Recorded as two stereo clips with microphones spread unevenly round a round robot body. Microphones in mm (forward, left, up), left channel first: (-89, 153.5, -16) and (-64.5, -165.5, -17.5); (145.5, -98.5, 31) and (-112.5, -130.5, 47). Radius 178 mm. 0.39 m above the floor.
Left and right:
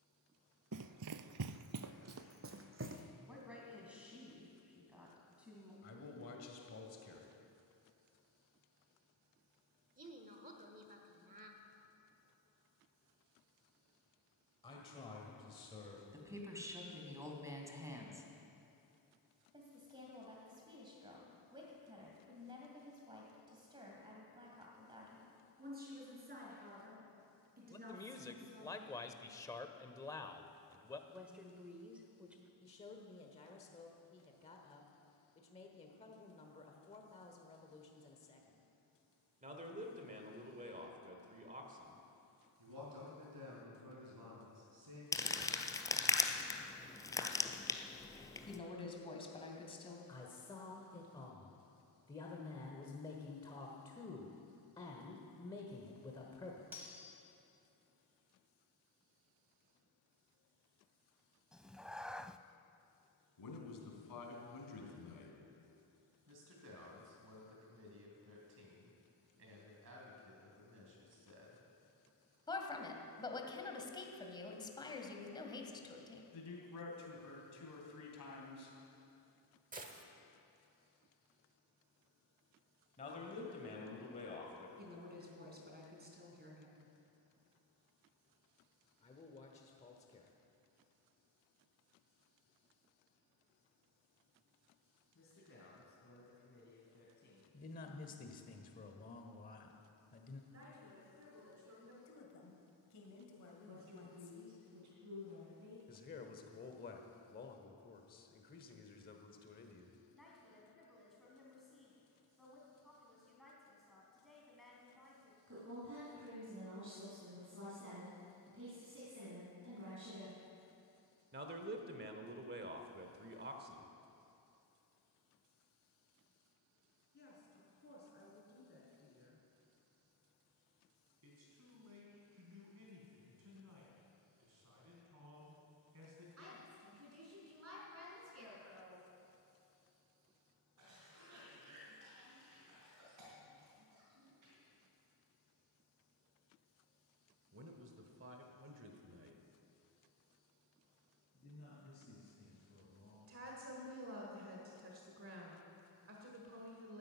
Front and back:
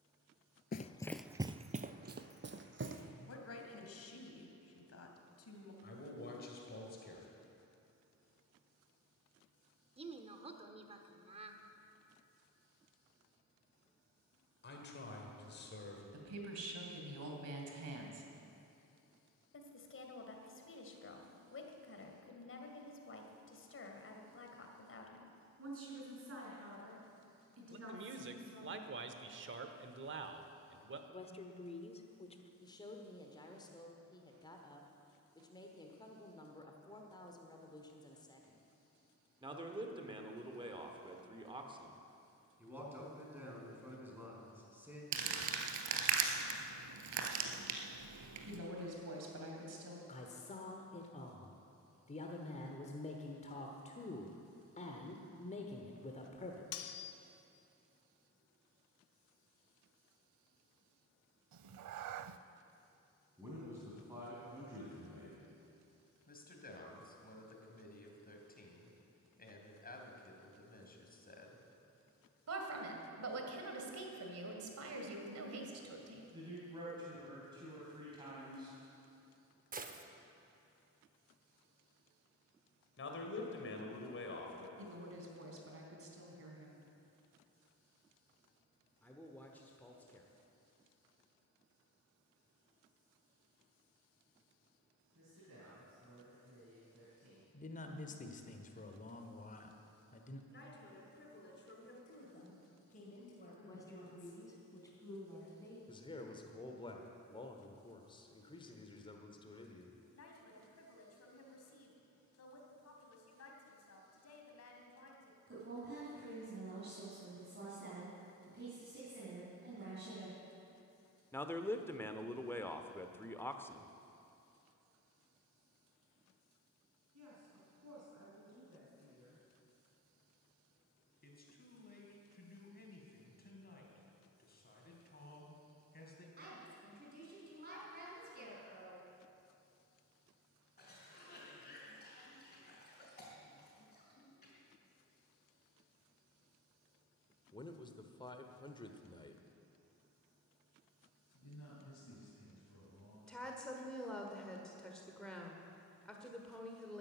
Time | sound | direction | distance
0.7 | running footsteps | 45° right | 0.6 m
3.3 | a woman speaking | straight ahead | 2.5 m
5.8 | a man speaking | 50° left | 1.9 m
10.0 | a woman speaking | 120° right | 1.2 m
14.6 | a man speaking | 25° left | 1.8 m
16.1 | a woman speaking | 165° right | 2.5 m
19.5 | a woman speaking | 10° right | 2 m
25.6 | a woman speaking | 145° right | 4.5 m
27.7 | a man speaking | 170° left | 1.0 m
31.1 | a woman speaking | 5° right | 1.1 m
32.6 | a woman speaking | 50° left | 1.3 m
39.4 | a man speaking | 115° right | 1.5 m
42.6 | a man speaking | 90° right | 4.5 m
45.1 | crumpling | 175° left | 1.3 m
48.5 | a woman speaking | 165° left | 3 m
50.1 | a man speaking | 30° left | 1.1 m
56.7 | cutlery clinking | straight ahead | 0.9 m
61.5 | a cat meowing | 175° right | 0.5 m
63.4 | a man speaking | 105° left | 3 m
66.3 | a man speaking | 40° right | 3 m
72.5 | a woman speaking | 170° left | 2 m
76.3 | a man speaking | 110° left | 3.5 m
79.7 | a gunshot | 135° right | 1.1 m
83.0 | a man speaking | 30° left | 2 m
84.8 | a woman speaking | 145° right | 3.5 m
89.0 | a man speaking | 70° left | 1.0 m
95.2 | a man speaking | 140° left | 3.5 m
97.5 | a man speaking | 40° left | 1.1 m
100.5 | a woman speaking | 40° right | 4 m
102.0 | a woman speaking | 60° left | 2 m
103.6 | a woman speaking | 70° right | 3.5 m
105.9 | a man speaking | 55° left | 1.1 m
110.1 | a woman speaking | 5° left | 3 m
115.5 | a woman speaking | 130° right | 3.5 m
121.3 | a man speaking | 60° right | 0.9 m
127.1 | a woman speaking | 150° left | 4.5 m
131.2 | a man speaking | 40° right | 4 m
136.4 | a woman speaking | 125° right | 5 m
140.8 | a cough | 50° right | 4 m
147.5 | a man speaking | 55° right | 1.1 m
151.3 | a man speaking | 35° left | 3 m
153.3 | a woman speaking | 75° right | 1.7 m